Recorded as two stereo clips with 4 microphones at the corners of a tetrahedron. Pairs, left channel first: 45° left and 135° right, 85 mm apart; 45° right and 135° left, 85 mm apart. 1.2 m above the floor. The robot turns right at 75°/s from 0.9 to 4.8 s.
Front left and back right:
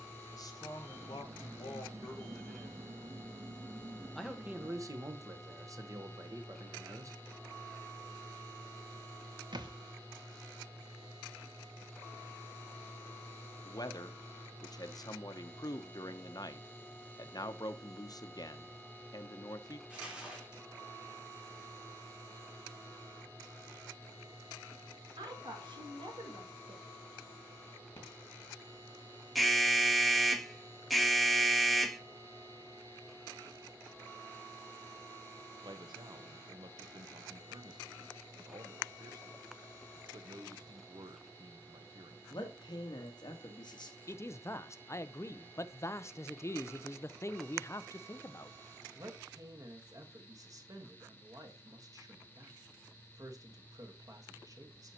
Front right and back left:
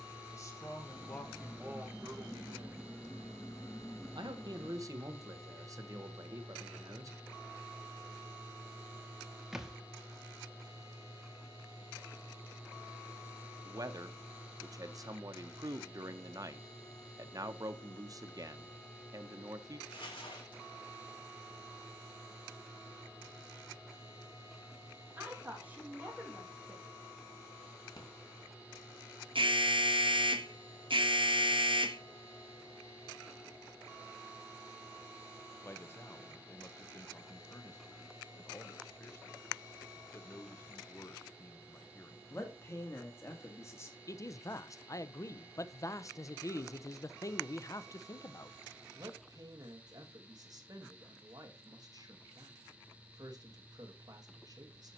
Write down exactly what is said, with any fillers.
A strong and lofty wall girdled the inn. I hope he and Lucy won't live there, said the old lady, rubbing her nose. The weather, which had somewhat improved during the night, had now broken loose again, and the northeast I thought she never left By this hour, they must have been talking earnestly, and almost fiercely, but no distinct words came to my hearing. Let pain and its effort be suspended. It is vast, I agree, but vast as it is, it is the thing we have to think about. Let pain and its effort be suspended, and life must shrink back, first into protoplasmic shapes,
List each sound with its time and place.
0.3 s a man speaking: 5° left, 1.5 m; by 2.9 s 155° left, 1.5 m
4.2 s a man speaking: 130° left, 1.0 m; by 7.2 s straight behind, 1.0 m
9.5 s a thud: 145° right, 0.8 m
13.7 s a man speaking: 90° left, 0.7 m
19.9 s crumpling: 55° right, 2.5 m
25.2 s a woman speaking: 155° right, 2 m
27.9 s a rattle: 15° right, 2.5 m
29.4 s an alarm: 135° left, 0.7 m
35.6 s a man speaking: 105° right, 0.8 m
42.3 s a man speaking: 10° left, 1.4 m
44.1 s a man speaking: 5° right, 0.5 m
49.0 s a man speaking: 175° left, 1.4 m